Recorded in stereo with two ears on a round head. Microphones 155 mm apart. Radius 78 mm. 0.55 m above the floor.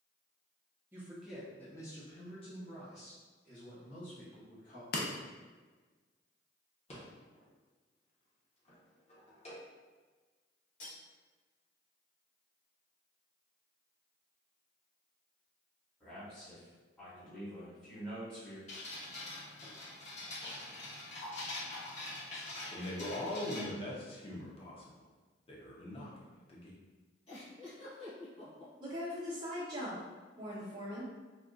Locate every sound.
0.9 s a man speaking: 15° right (ahead or behind), 0.8 m; by 4.8 s 50° left (ahead or behind), 1.8 m
4.9 s breaking glass: 60° left (ahead or behind), 0.6 m
6.9 s a rattle: 40° left (ahead or behind), 1.0 m
10.8 s cutlery clinking: 75° left (ahead or behind), 1.5 m
16.0 s a man speaking: 10° left (ahead or behind), 1.5 m
18.7 s dripping: 40° left (ahead or behind), 0.9 m
22.7 s a man speaking: 35° left (ahead or behind), 0.7 m
27.3 s a giggle: 40° left (ahead or behind), 1.9 m
28.8 s a woman speaking: 30° right (ahead or behind), 0.8 m